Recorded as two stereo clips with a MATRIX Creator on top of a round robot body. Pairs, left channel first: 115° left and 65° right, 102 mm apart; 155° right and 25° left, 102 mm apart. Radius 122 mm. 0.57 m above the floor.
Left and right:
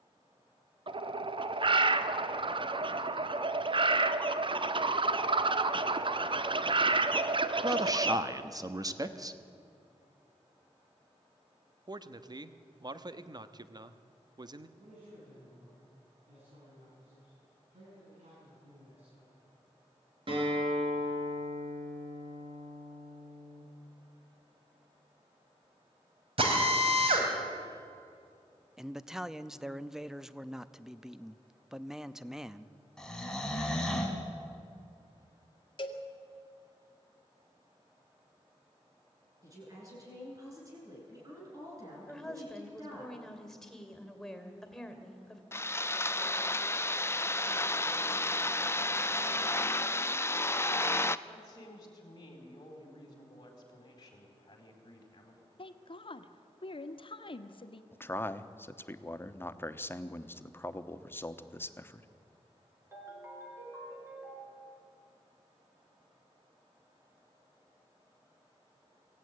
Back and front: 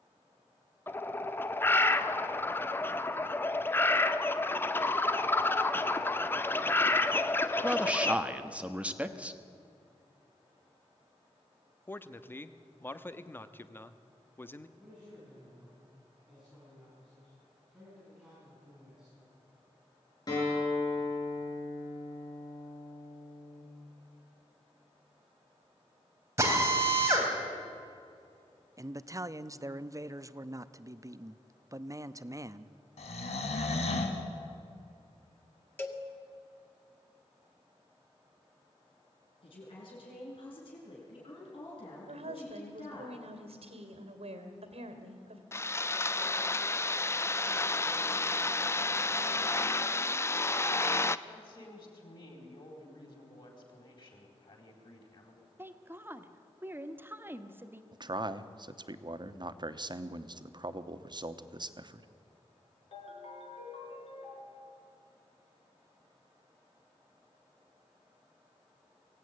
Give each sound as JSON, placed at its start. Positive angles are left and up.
{"t": 0.9, "sound": "a bird", "azimuth_deg": -90, "distance_m": 1.0}
{"t": 7.6, "sound": "a man speaking", "azimuth_deg": -50, "distance_m": 1.4}
{"t": 11.9, "sound": "a man speaking", "azimuth_deg": -95, "distance_m": 1.1}
{"t": 14.8, "sound": "a man speaking", "azimuth_deg": -60, "distance_m": 7.0}
{"t": 20.3, "sound": "a guitar", "azimuth_deg": -105, "distance_m": 7.5}
{"t": 26.4, "sound": "a drill", "azimuth_deg": -40, "distance_m": 3.5}
{"t": 28.8, "sound": "a man speaking", "azimuth_deg": 15, "distance_m": 0.8}
{"t": 33.0, "sound": "snoring", "azimuth_deg": -165, "distance_m": 2.5}
{"t": 35.8, "sound": "a cowbell", "azimuth_deg": 135, "distance_m": 2.0}
{"t": 39.4, "sound": "a woman speaking", "azimuth_deg": -125, "distance_m": 8.0}
{"t": 42.1, "sound": "a woman speaking", "azimuth_deg": 25, "distance_m": 2.5}
{"t": 45.5, "sound": "sawing", "azimuth_deg": 160, "distance_m": 0.8}
{"t": 51.3, "sound": "a woman speaking", "azimuth_deg": 165, "distance_m": 4.5}
{"t": 55.6, "sound": "a woman speaking", "azimuth_deg": 90, "distance_m": 1.3}
{"t": 57.9, "sound": "a man speaking", "azimuth_deg": 50, "distance_m": 1.1}
{"t": 62.9, "sound": "a ringtone", "azimuth_deg": -135, "distance_m": 4.5}